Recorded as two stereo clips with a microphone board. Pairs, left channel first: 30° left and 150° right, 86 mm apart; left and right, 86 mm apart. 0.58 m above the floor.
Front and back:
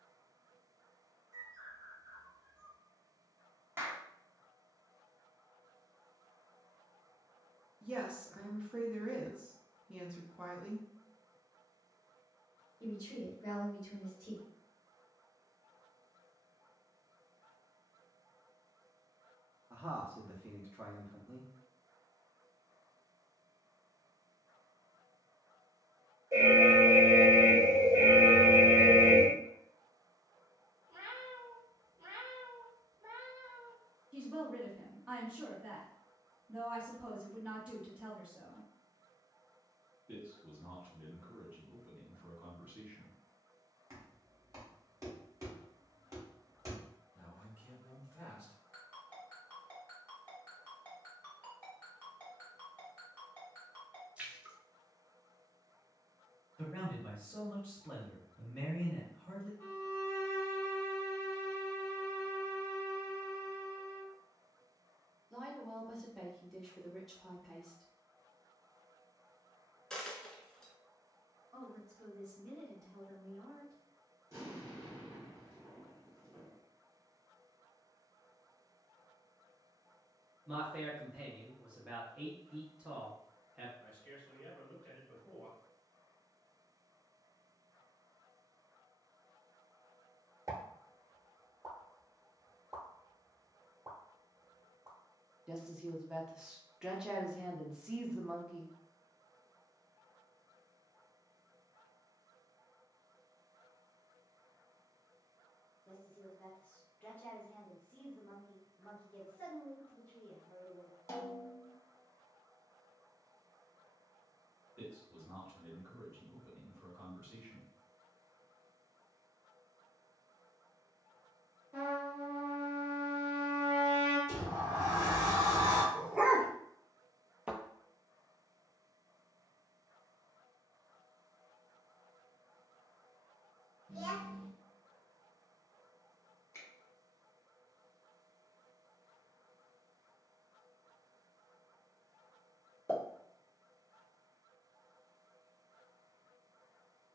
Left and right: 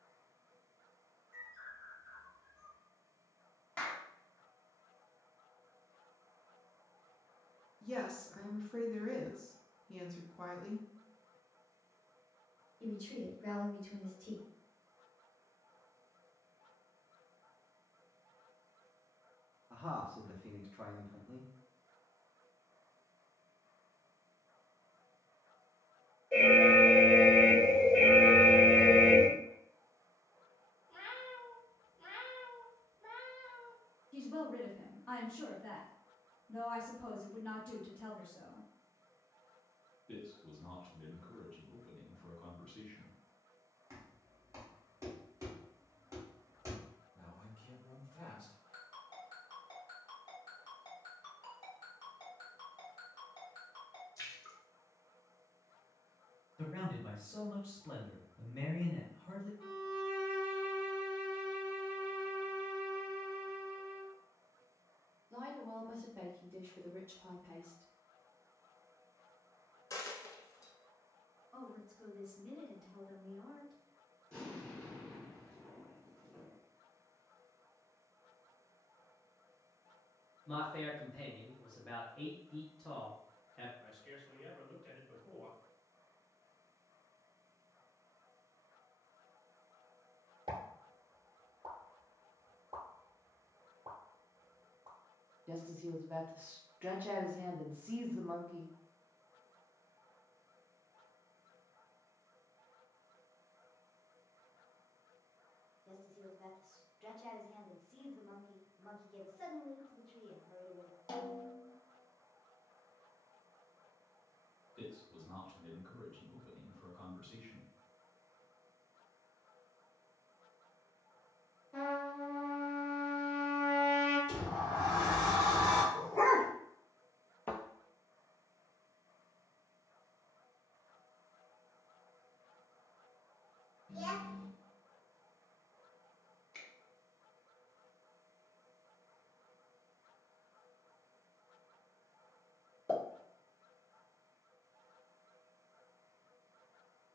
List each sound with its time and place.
1.3 s a bird: 165° right, 1.6 m
3.8 s a clap: 155° left, 0.6 m
7.8 s a woman speaking: 160° left, 0.6 m
12.8 s a woman speaking: 25° left, 1.3 m
19.7 s a man speaking: 140° right, 0.6 m
26.3 s an alarm: 165° left, 1.1 m
30.9 s a cat meowing: 160° left, 0.8 m
34.1 s a woman speaking: 145° left, 0.8 m
40.1 s a man speaking: 160° left, 1.0 m
43.9 s knocking: 125° right, 1.1 m
47.1 s a man speaking: 140° left, 1.5 m
48.7 s a ringtone: 105° left, 1.6 m
54.2 s a splash: 135° left, 0.7 m
56.6 s a man speaking: 100° left, 1.9 m
59.6 s a violin: 95° left, 1.2 m
65.3 s a woman speaking: 60° right, 1.1 m
69.9 s a dropped coin: 110° left, 0.7 m
71.5 s a woman speaking: 175° right, 1.6 m
74.3 s an explosion: 165° left, 1.6 m
80.5 s a man speaking: 155° left, 0.7 m
83.8 s a man speaking: straight ahead, 1.2 m
90.5 s a pop: 95° right, 0.7 m
95.5 s a woman speaking: 85° right, 0.6 m
105.9 s a woman speaking: 10° left, 0.8 m
111.1 s a snare drum: 80° left, 0.6 m
114.8 s a man speaking: 165° left, 1.6 m
121.7 s a trumpet: 160° left, 0.9 m
124.3 s a sliding door: 170° left, 1.8 m
125.9 s a dog barking: 135° left, 1.1 m
127.5 s a thud: 140° left, 0.7 m
133.9 s a child speaking: 175° left, 1.4 m
136.5 s a finger snap: 15° left, 0.8 m
142.9 s a pop: 70° left, 1.2 m